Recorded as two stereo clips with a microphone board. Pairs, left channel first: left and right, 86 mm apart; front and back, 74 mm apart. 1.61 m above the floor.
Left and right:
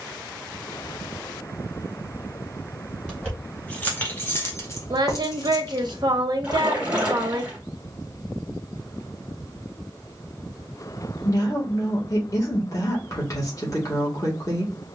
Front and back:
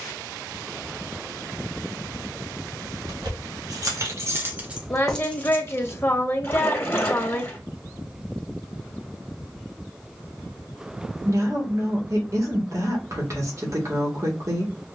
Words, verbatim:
London Bridge is falling down, falling. No, no, it isn't that, protested the girl quickly.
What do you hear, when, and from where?
3.0 s keys jangling: 170° left, 1.7 m; by 5.9 s 40° left, 1.1 m
4.9 s singing: 60° right, 0.6 m
6.4 s a splash: 30° right, 1.4 m
11.2 s a woman speaking: 135° left, 1.6 m